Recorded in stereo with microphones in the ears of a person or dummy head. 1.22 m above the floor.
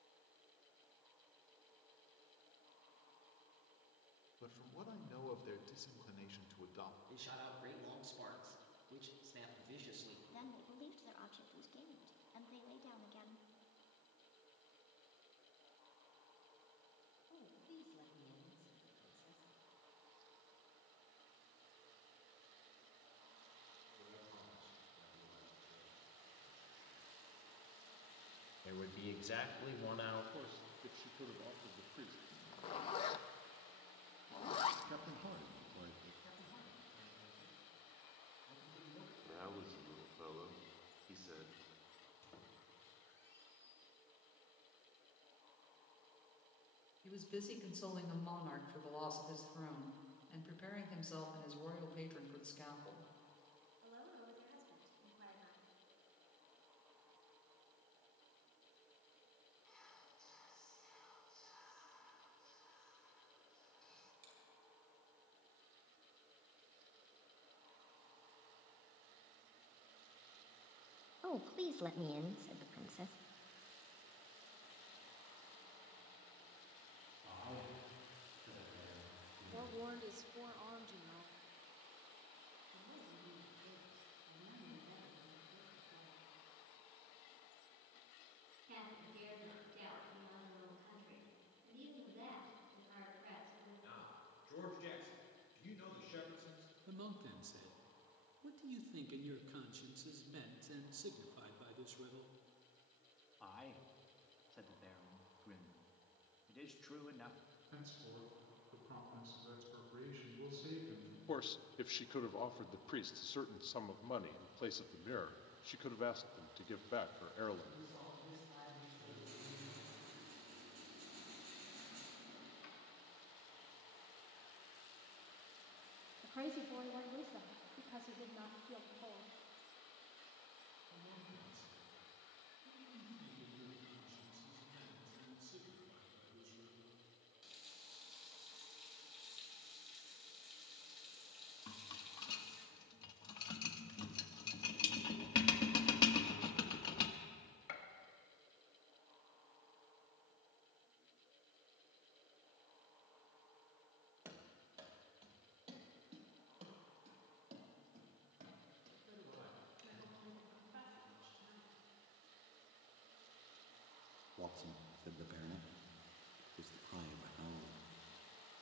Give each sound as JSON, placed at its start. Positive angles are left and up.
{"t": 4.4, "sound": "a man speaking", "side_deg": 70, "distance_m": 1.4}
{"t": 7.1, "sound": "a man speaking", "side_deg": -75, "distance_m": 3.0}
{"t": 10.3, "sound": "a woman speaking", "side_deg": 40, "distance_m": 1.2}
{"t": 17.3, "sound": "a woman speaking", "side_deg": 40, "distance_m": 2.5}
{"t": 24.0, "sound": "a man speaking", "side_deg": -65, "distance_m": 3.5}
{"t": 28.6, "sound": "a man speaking", "side_deg": 55, "distance_m": 1.3}
{"t": 30.3, "sound": "a man speaking", "side_deg": -30, "distance_m": 0.9}
{"t": 32.3, "sound": "a zipper", "side_deg": 35, "distance_m": 0.7}
{"t": 34.9, "sound": "a man speaking", "side_deg": -50, "distance_m": 0.9}
{"t": 36.2, "sound": "a man speaking", "side_deg": 35, "distance_m": 4.5}
{"t": 39.2, "sound": "a man speaking", "side_deg": -10, "distance_m": 1.5}
{"t": 42.0, "sound": "a squeak", "side_deg": 20, "distance_m": 2.0}
{"t": 47.0, "sound": "a woman speaking", "side_deg": 10, "distance_m": 3.0}
{"t": 53.8, "sound": "a woman speaking", "side_deg": -60, "distance_m": 2.5}
{"t": 59.6, "sound": "whispering", "side_deg": 5, "distance_m": 1.4}
{"t": 64.2, "sound": "a finger snap", "side_deg": -50, "distance_m": 5.5}
{"t": 71.2, "sound": "a woman speaking", "side_deg": -5, "distance_m": 0.6}
{"t": 77.2, "sound": "a man speaking", "side_deg": -45, "distance_m": 7.5}
{"t": 79.5, "sound": "a woman speaking", "side_deg": -25, "distance_m": 0.6}
{"t": 82.7, "sound": "a woman speaking", "side_deg": -65, "distance_m": 3.0}
{"t": 88.7, "sound": "a woman speaking", "side_deg": -60, "distance_m": 8.0}
{"t": 93.8, "sound": "a man speaking", "side_deg": 75, "distance_m": 3.5}
{"t": 96.9, "sound": "a man speaking", "side_deg": -75, "distance_m": 1.1}
{"t": 103.4, "sound": "a man speaking", "side_deg": 0, "distance_m": 1.1}
{"t": 107.7, "sound": "a man speaking", "side_deg": -70, "distance_m": 3.5}
{"t": 111.3, "sound": "a man speaking", "side_deg": 30, "distance_m": 0.7}
{"t": 117.6, "sound": "a man speaking", "side_deg": -35, "distance_m": 8.0}
{"t": 119.0, "sound": "writing", "side_deg": -55, "distance_m": 4.5}
{"t": 122.6, "sound": "a drawer", "side_deg": 80, "distance_m": 3.5}
{"t": 126.2, "sound": "a woman speaking", "side_deg": -20, "distance_m": 0.8}
{"t": 130.9, "sound": "a man speaking", "side_deg": -75, "distance_m": 5.0}
{"t": 137.4, "sound": "a running tap", "side_deg": 0, "distance_m": 4.5}
{"t": 141.7, "sound": "a rattle", "side_deg": 35, "distance_m": 1.2}
{"t": 147.7, "sound": "a gunshot", "side_deg": 75, "distance_m": 2.0}
{"t": 154.2, "sound": "running footsteps", "side_deg": -15, "distance_m": 1.9}
{"t": 159.1, "sound": "a woman speaking", "side_deg": -75, "distance_m": 2.5}
{"t": 164.4, "sound": "a man speaking", "side_deg": -45, "distance_m": 0.9}